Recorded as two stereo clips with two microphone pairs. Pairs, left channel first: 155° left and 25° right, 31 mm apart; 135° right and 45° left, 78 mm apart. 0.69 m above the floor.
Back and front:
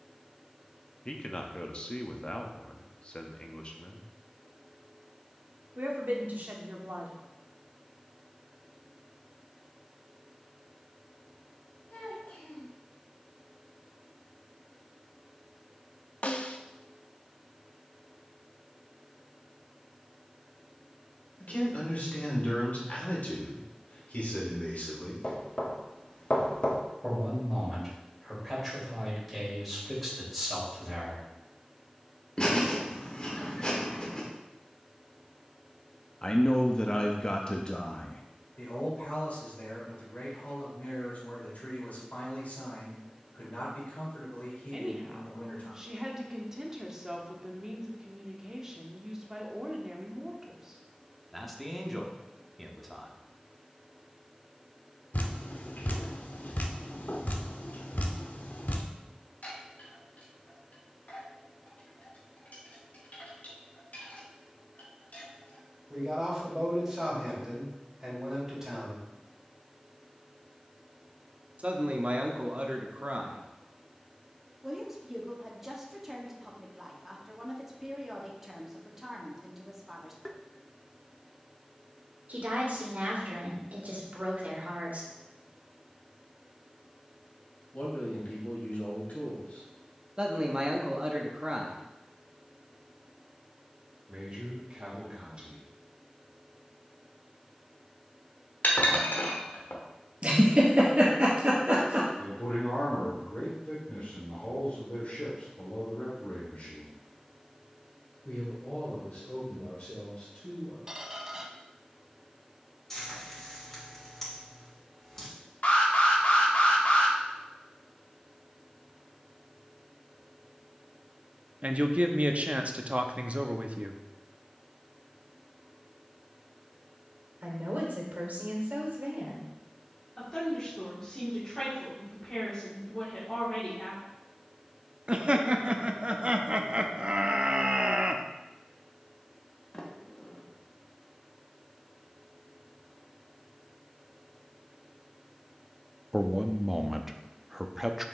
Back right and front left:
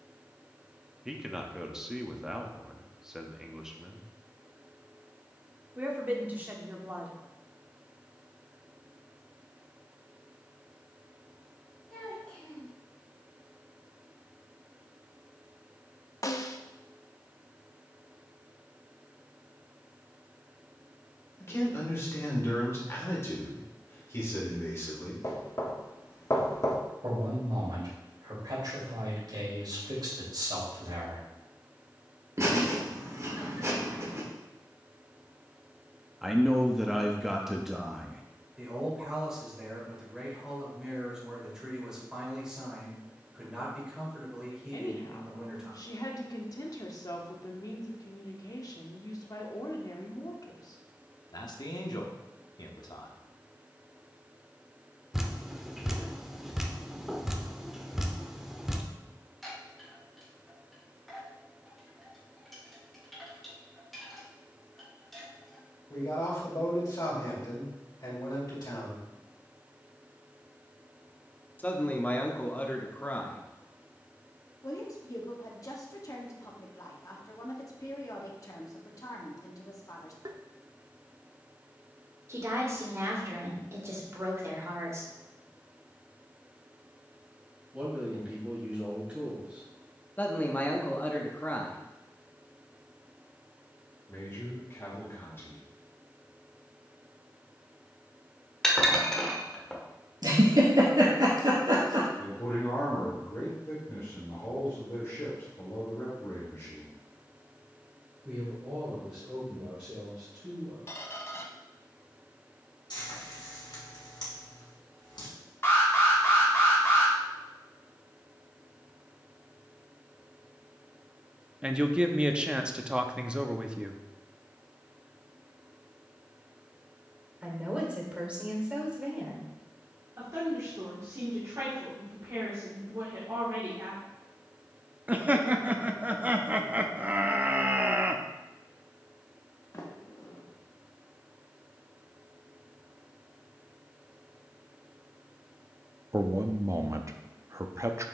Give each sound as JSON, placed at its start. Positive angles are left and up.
{"t": 1.1, "sound": "a man speaking", "azimuth_deg": 125, "distance_m": 0.8}
{"t": 5.8, "sound": "a woman speaking", "azimuth_deg": -20, "distance_m": 1.2}
{"t": 11.9, "sound": "a child speaking", "azimuth_deg": 150, "distance_m": 3.0}
{"t": 16.2, "sound": "a snare drum", "azimuth_deg": -170, "distance_m": 0.6}
{"t": 21.4, "sound": "a man speaking", "azimuth_deg": 175, "distance_m": 2.0}
{"t": 25.2, "sound": "knocking", "azimuth_deg": -165, "distance_m": 1.2}
{"t": 27.0, "sound": "a man speaking", "azimuth_deg": 65, "distance_m": 3.5}
{"t": 32.4, "sound": "laughter", "azimuth_deg": 95, "distance_m": 2.0}
{"t": 36.2, "sound": "a man speaking", "azimuth_deg": 130, "distance_m": 0.5}
{"t": 38.6, "sound": "a man speaking", "azimuth_deg": 130, "distance_m": 3.0}
{"t": 44.7, "sound": "a woman speaking", "azimuth_deg": -100, "distance_m": 1.3}
{"t": 51.3, "sound": "a man speaking", "azimuth_deg": -120, "distance_m": 1.1}
{"t": 55.1, "sound": "dripping", "azimuth_deg": 130, "distance_m": 0.7}
{"t": 59.4, "sound": "a chime", "azimuth_deg": 140, "distance_m": 2.5}
{"t": 65.9, "sound": "a man speaking", "azimuth_deg": -100, "distance_m": 2.5}
{"t": 71.6, "sound": "a man speaking", "azimuth_deg": -65, "distance_m": 1.0}
{"t": 74.6, "sound": "a woman speaking", "azimuth_deg": -110, "distance_m": 1.4}
{"t": 80.2, "sound": "tapping", "azimuth_deg": 75, "distance_m": 0.6}
{"t": 82.3, "sound": "a woman speaking", "azimuth_deg": -5, "distance_m": 2.0}
{"t": 87.7, "sound": "a man speaking", "azimuth_deg": 120, "distance_m": 3.5}
{"t": 90.2, "sound": "a man speaking", "azimuth_deg": -75, "distance_m": 0.8}
{"t": 94.1, "sound": "a man speaking", "azimuth_deg": -75, "distance_m": 2.5}
{"t": 98.6, "sound": "dishes clattering", "azimuth_deg": 145, "distance_m": 1.0}
{"t": 100.2, "sound": "a giggle", "azimuth_deg": 20, "distance_m": 2.0}
{"t": 102.2, "sound": "a man speaking", "azimuth_deg": -175, "distance_m": 2.0}
{"t": 108.2, "sound": "a man speaking", "azimuth_deg": 115, "distance_m": 2.5}
{"t": 110.9, "sound": "a squeak", "azimuth_deg": -90, "distance_m": 0.7}
{"t": 112.9, "sound": "frying", "azimuth_deg": -135, "distance_m": 2.5}
{"t": 115.6, "sound": "an alarm", "azimuth_deg": 175, "distance_m": 1.4}
{"t": 121.6, "sound": "a man speaking", "azimuth_deg": -25, "distance_m": 0.6}
{"t": 127.4, "sound": "a woman speaking", "azimuth_deg": -25, "distance_m": 2.0}
{"t": 130.2, "sound": "a woman speaking", "azimuth_deg": 85, "distance_m": 2.0}
{"t": 135.1, "sound": "laughter", "azimuth_deg": -5, "distance_m": 0.7}
{"t": 139.7, "sound": "a sliding door", "azimuth_deg": -155, "distance_m": 1.1}
{"t": 146.1, "sound": "a man speaking", "azimuth_deg": 50, "distance_m": 0.6}